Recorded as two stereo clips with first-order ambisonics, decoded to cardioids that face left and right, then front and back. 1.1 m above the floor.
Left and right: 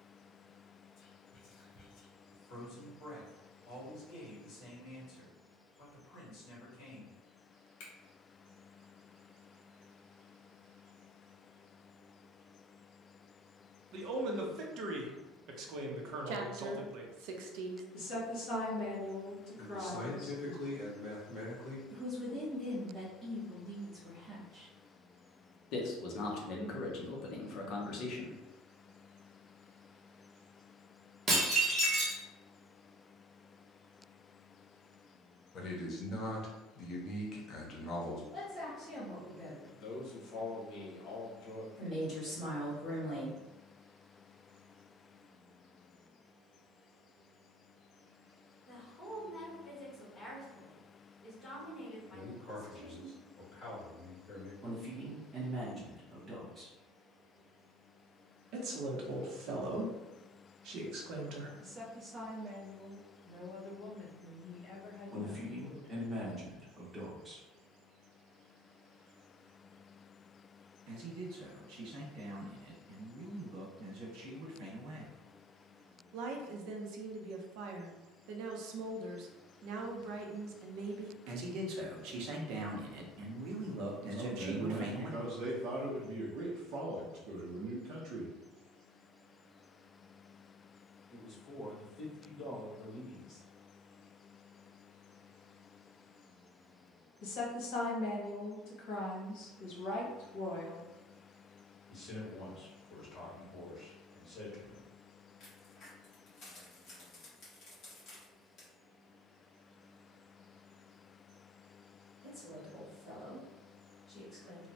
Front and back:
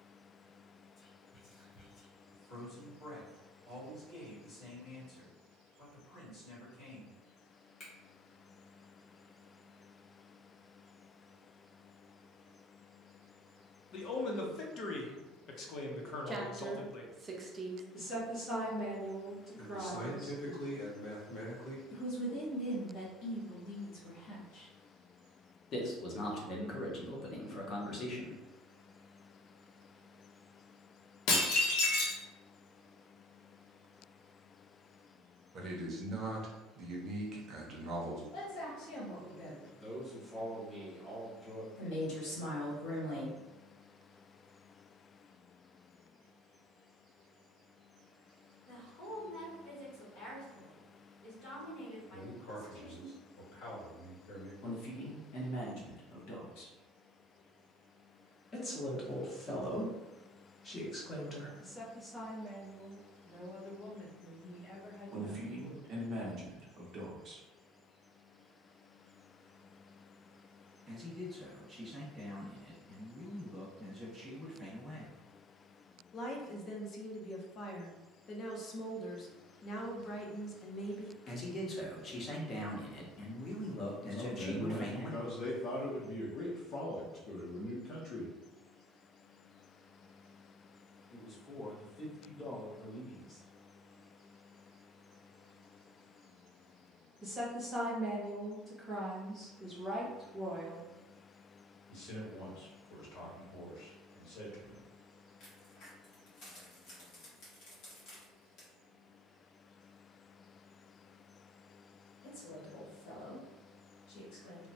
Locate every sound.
1.0 s whispering: 55° left, 0.7 m
2.3 s a man speaking: 50° left, 1.8 m
7.8 s a finger snap: 70° left, 1.0 m
13.9 s a man speaking: 45° right, 0.6 m
16.3 s a woman speaking: 100° right, 0.5 m
17.9 s a woman speaking: 65° left, 1.9 m
19.6 s a man speaking: 20° left, 1.4 m
21.9 s a woman speaking: 15° right, 1.1 m
25.7 s a man speaking: 50° left, 0.7 m
31.3 s dishes clattering: 25° right, 0.7 m
35.5 s a man speaking: 135° left, 0.7 m
38.3 s a woman speaking: 20° right, 1.0 m
39.8 s a man speaking: 90° left, 0.9 m
41.8 s a woman speaking: 20° left, 1.9 m
48.7 s a woman speaking: 15° left, 1.9 m
52.1 s a man speaking: 30° left, 1.8 m
54.6 s a man speaking: 15° right, 1.1 m
58.5 s a woman speaking: 65° right, 0.7 m
61.6 s a woman speaking: 65° right, 0.5 m
63.2 s a woman speaking: 35° left, 1.7 m
65.1 s a man speaking: 160° right, 0.8 m
70.9 s a man speaking: 90° right, 1.2 m
76.1 s a woman speaking: 60° right, 0.5 m
81.3 s a man speaking: 60° right, 0.6 m
84.1 s a man speaking: 50° right, 0.6 m
91.1 s a man speaking: 40° left, 1.2 m
97.2 s a woman speaking: 80° left, 1.0 m
101.9 s a man speaking: 20° left, 1.6 m
105.4 s a crack: 35° left, 1.2 m
112.2 s a woman speaking: 10° left, 1.3 m